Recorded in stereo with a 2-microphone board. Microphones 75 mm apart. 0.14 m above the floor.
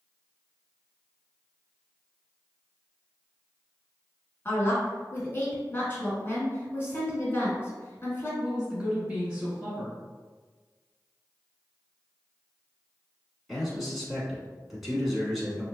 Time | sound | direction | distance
4.5 | a woman speaking | 30° left (ahead or behind) | 1.2 m
8.4 | a woman speaking | 15° right (ahead or behind) | 1.4 m
13.5 | a man speaking | centre (ahead or behind) | 1.1 m